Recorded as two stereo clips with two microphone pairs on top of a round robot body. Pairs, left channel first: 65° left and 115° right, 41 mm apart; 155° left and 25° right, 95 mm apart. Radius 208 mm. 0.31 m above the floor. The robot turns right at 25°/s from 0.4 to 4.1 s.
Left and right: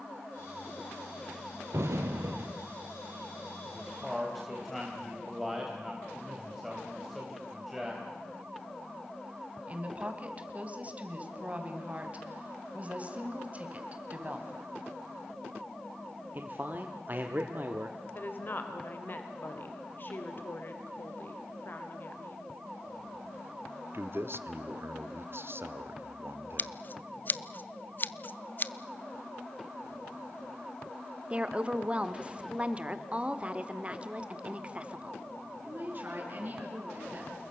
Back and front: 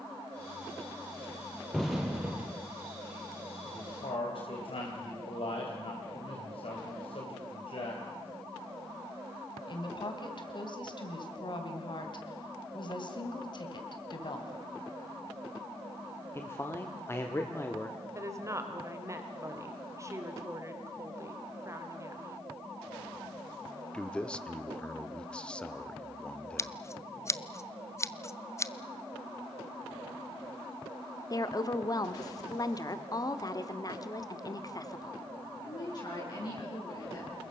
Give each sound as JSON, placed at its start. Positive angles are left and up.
{"t": 1.7, "sound": "an explosion", "azimuth_deg": -120, "distance_m": 2.0}
{"t": 3.6, "sound": "a man speaking", "azimuth_deg": 145, "distance_m": 3.5}
{"t": 9.7, "sound": "a woman speaking", "azimuth_deg": -170, "distance_m": 3.5}
{"t": 16.3, "sound": "a man speaking", "azimuth_deg": -150, "distance_m": 1.6}
{"t": 18.1, "sound": "a woman speaking", "azimuth_deg": 30, "distance_m": 2.0}
{"t": 23.9, "sound": "a man speaking", "azimuth_deg": -130, "distance_m": 1.5}
{"t": 26.6, "sound": "scissors", "azimuth_deg": 100, "distance_m": 0.9}
{"t": 31.3, "sound": "a woman speaking", "azimuth_deg": -170, "distance_m": 1.5}
{"t": 35.6, "sound": "a woman speaking", "azimuth_deg": -160, "distance_m": 6.0}